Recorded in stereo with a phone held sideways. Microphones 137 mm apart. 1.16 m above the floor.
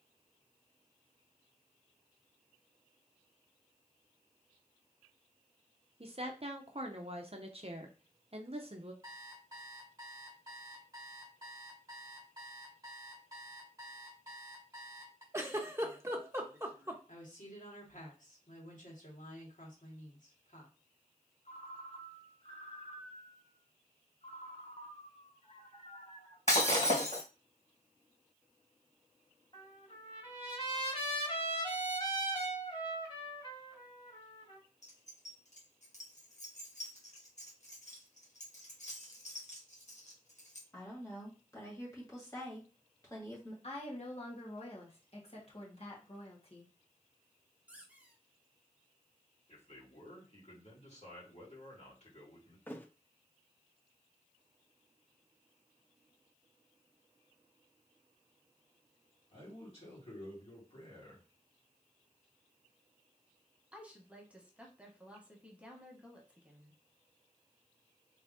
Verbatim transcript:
He sat down cornerwise on a chair and listened with I was seated on our packs, my Winchester lying across my knees. Pop. I don't know, but I hear people say, plenty of them. I am no longer royalist, except toward that royalty. If they were, he could then decide whether or not to go with me. I will tell her of your prayer. I should like to stuff their philosophy down their gullets again.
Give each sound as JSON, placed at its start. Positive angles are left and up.
{"t": 6.0, "sound": "a woman speaking", "side_deg": -45, "distance_m": 0.6}
{"t": 9.0, "sound": "an alarm clock", "side_deg": -20, "distance_m": 1.6}
{"t": 15.3, "sound": "a giggle", "side_deg": -20, "distance_m": 0.8}
{"t": 17.1, "sound": "a woman speaking", "side_deg": 70, "distance_m": 1.9}
{"t": 21.4, "sound": "a ringtone", "side_deg": 55, "distance_m": 2.0}
{"t": 26.5, "sound": "breaking glass", "side_deg": 55, "distance_m": 2.5}
{"t": 29.5, "sound": "a trumpet", "side_deg": 40, "distance_m": 2.5}
{"t": 34.8, "sound": "keys jangling", "side_deg": 60, "distance_m": 1.3}
{"t": 40.7, "sound": "a woman speaking", "side_deg": 25, "distance_m": 2.0}
{"t": 43.6, "sound": "a woman speaking", "side_deg": 45, "distance_m": 1.7}
{"t": 47.7, "sound": "a squeak", "side_deg": -10, "distance_m": 1.1}
{"t": 49.5, "sound": "a man speaking", "side_deg": 50, "distance_m": 2.5}
{"t": 52.7, "sound": "a thud", "side_deg": 15, "distance_m": 0.6}
{"t": 59.3, "sound": "a man speaking", "side_deg": 55, "distance_m": 2.5}
{"t": 63.7, "sound": "a woman speaking", "side_deg": -10, "distance_m": 1.2}